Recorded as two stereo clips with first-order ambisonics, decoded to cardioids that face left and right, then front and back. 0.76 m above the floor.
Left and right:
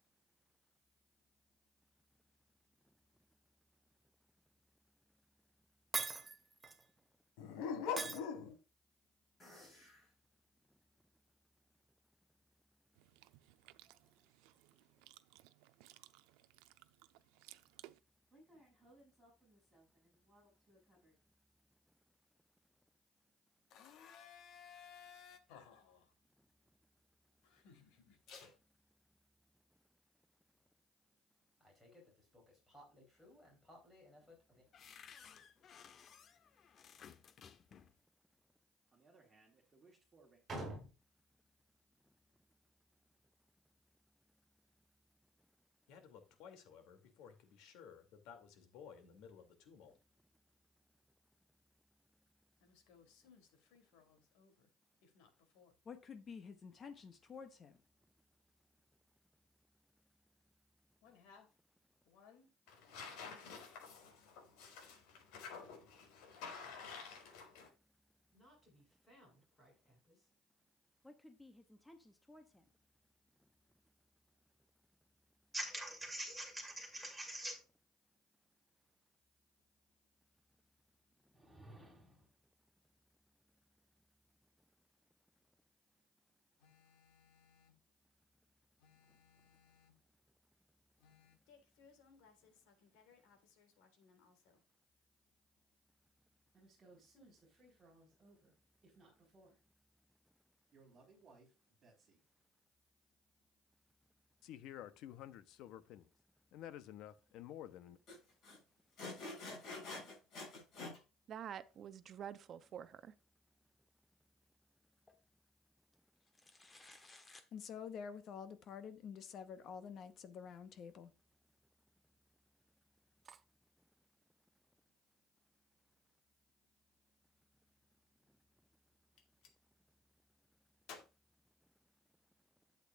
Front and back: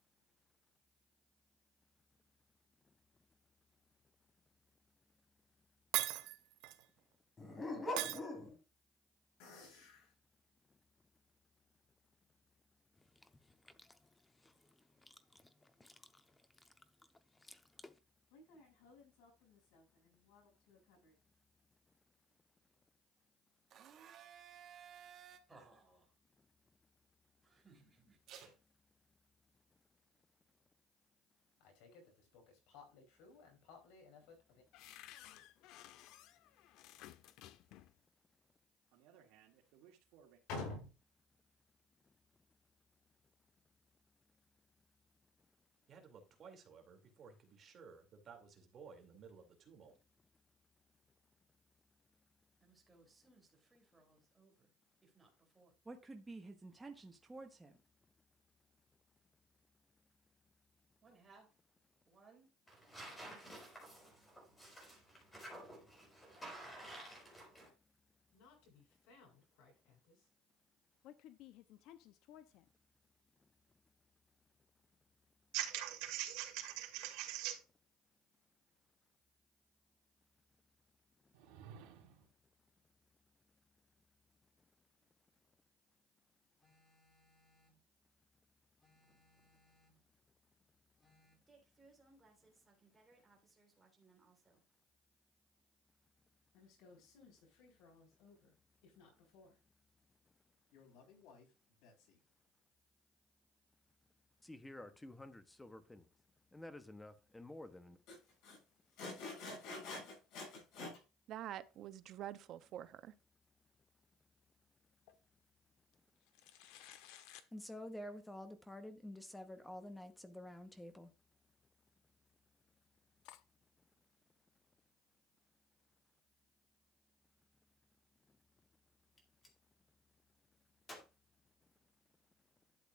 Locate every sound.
5.9 s breaking glass: 170° right, 1.1 m
7.4 s a dog barking: 75° left, 2 m
9.4 s a gunshot: 15° left, 8.5 m
12.9 s chewing: 80° right, 0.6 m
18.3 s a woman speaking: straight ahead, 8 m
23.7 s a blender: 130° left, 1.2 m
25.5 s laughter: 100° left, 3.5 m
28.3 s tape being pulled: 135° left, 3 m
31.6 s a man speaking: 10° left, 5 m
34.7 s a cupboard door: 30° left, 0.6 m
38.9 s a man speaking: 160° right, 1.8 m
40.5 s a door slam: 20° right, 6.5 m
45.9 s a man speaking: 120° left, 2.5 m
52.6 s a woman speaking: 100° left, 3.5 m
55.9 s a woman speaking: 110° left, 0.8 m
61.0 s a man speaking: 110° left, 4 m
62.7 s tearing paper: 80° left, 4.5 m
68.3 s a woman speaking: 10° left, 9 m
71.0 s a woman speaking: 5° left, 0.7 m
75.5 s scissors: 175° right, 2.5 m
81.3 s a whoosh: 175° right, 2.5 m
86.6 s a phone buzzing: 80° left, 2 m
91.5 s a woman speaking: 100° left, 3 m
96.5 s a woman speaking: 5° right, 4 m
100.7 s a man speaking: 25° right, 4 m
104.4 s a man speaking: 80° left, 0.8 m
108.1 s sawing: 35° left, 7 m
111.3 s a woman speaking: 140° right, 0.6 m
115.1 s crumpling: 10° left, 1.0 m
117.5 s a woman speaking: 80° left, 0.9 m
123.2 s cutlery clinking: 20° right, 0.5 m
129.2 s a gunshot: 70° left, 2 m